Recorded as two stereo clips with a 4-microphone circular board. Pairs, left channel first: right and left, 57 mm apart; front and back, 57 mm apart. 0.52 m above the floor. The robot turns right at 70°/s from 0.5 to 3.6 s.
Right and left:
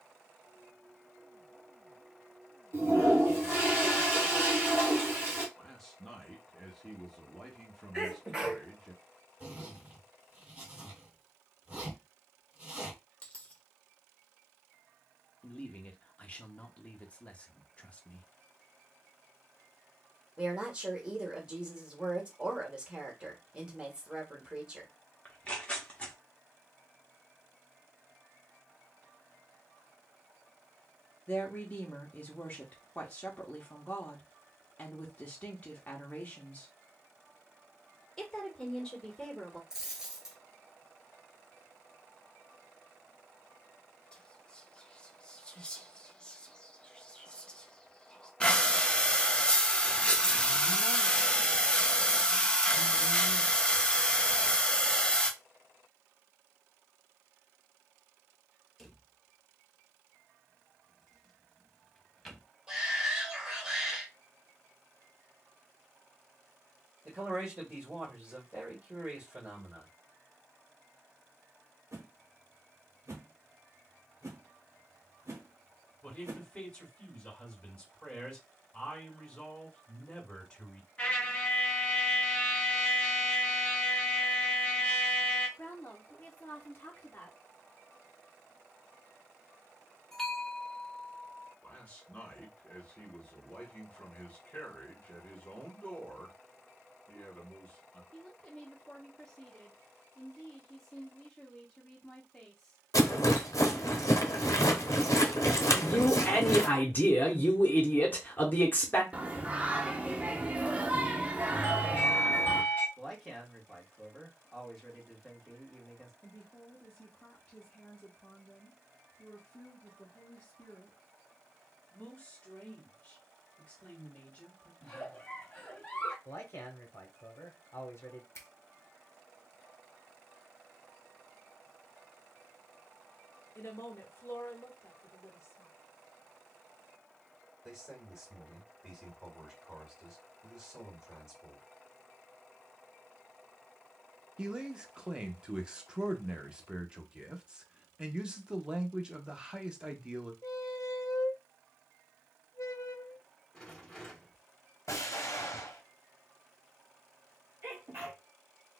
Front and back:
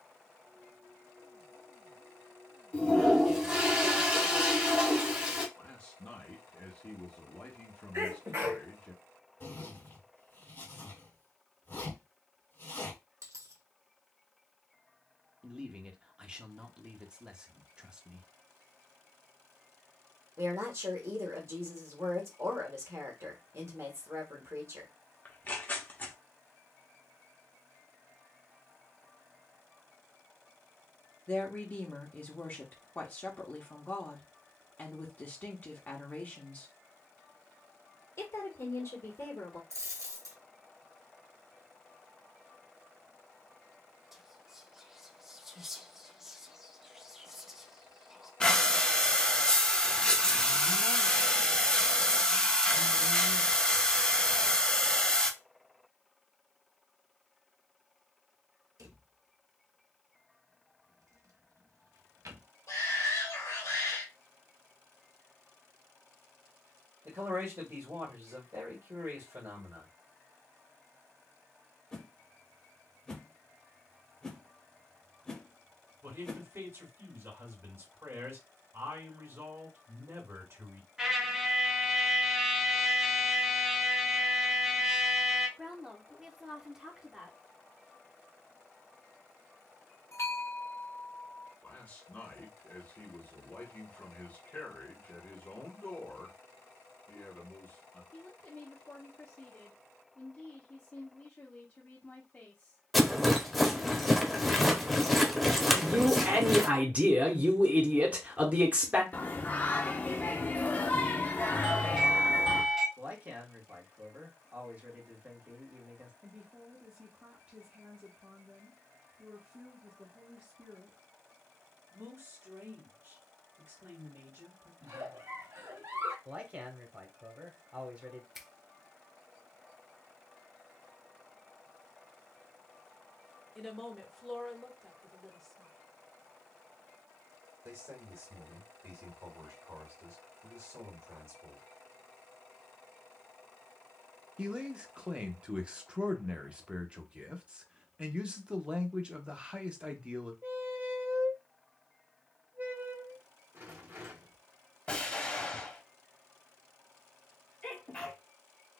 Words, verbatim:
Last night, as he was alighting from his carriage, in leaving it, I shall not leave its lesson, trust me. We are not sure either of Jesus' words or of his character, intimates the Reverend Preacher. Their Redeemer is worshipped quite separately from God, and with distinctive adorations. If that opinion should be favorable. The coloration of these waters is a very curious phenomenon. But if the fates refuse a husband's prayers, I am resolved never to read. Brownlow, that we have so often talked about. Last night, as he was alighting from his carriage at his own door, he had a most... Un- he looked at me before he proceeded. Indeed, he seemed leisurely to read my face. Have you any idea, you idiot, of the expect... Well, I can, replied Clover, always ready to defend Katie even against... And behold, as he clapped his hands upon them, they were filled with the Holy Spirit. Most strange, exclaimed the Major. Well, I can, replied Clover, always ready to... In a moment, Flora looked up with a little smile. They sang this morning, these impoverished choristers, with a solemn transport. He lays claim to extraordinary spiritual gifts and uses the language of the highest ideal of...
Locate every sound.
2.7 s a toilet flushing: 60° left, 1.4 m; by 5.5 s 120° left, 1.4 m
5.6 s a man speaking: 15° right, 0.9 m
7.9 s a sneeze: 165° left, 1.5 m
9.4 s a zipper: 35° left, 2 m
13.2 s a dropped coin: 155° right, 0.8 m
15.4 s a man speaking: 125° right, 0.7 m
20.4 s a woman speaking: 160° left, 1.6 m
25.2 s tearing paper: 35° right, 0.9 m
31.3 s a woman speaking: 45° right, 0.8 m
38.2 s a woman speaking: 15° right, 1.7 m
39.7 s a dropped coin: 170° left, 1.3 m
44.1 s whispering: 110° right, 0.7 m
48.4 s breathing: 50° right, 0.7 m
58.8 s a drawer: straight behind, 1.0 m
62.7 s a shout: 15° left, 1.6 m
67.0 s a man speaking: 160° left, 1.6 m
71.9 s a whoosh: 75° left, 1.0 m
76.0 s a man speaking: 165° right, 2 m
81.0 s a trumpet: 115° right, 1.2 m
85.6 s a woman speaking: 105° right, 1.0 m
90.1 s a bell: 15° right, 0.9 m
91.6 s a man speaking: 35° right, 1.6 m
98.1 s a woman speaking: 25° right, 1.0 m
102.9 s a rattle: 90° right, 0.8 m
105.7 s a man speaking: 125° right, 1.1 m
109.1 s singing: 40° left, 0.6 m
111.6 s a doorbell: 100° right, 1.2 m
113.0 s a man speaking: straight behind, 1.5 m
116.2 s a woman speaking: 140° right, 0.9 m
121.9 s a woman speaking: 150° right, 1.8 m
124.8 s a giggle: 165° right, 1.4 m
126.2 s a man speaking: 120° right, 1.2 m
128.3 s a finger snap: 100° right, 0.7 m
133.6 s a woman speaking: 85° right, 0.9 m
137.6 s a man speaking: 170° left, 1.9 m
144.4 s a man speaking: 140° left, 0.6 m
150.4 s a squeak: 125° right, 0.5 m
153.5 s a rattle: 165° right, 1.4 m
154.9 s an explosion: 70° right, 0.7 m
157.6 s a sneeze: 55° left, 1.0 m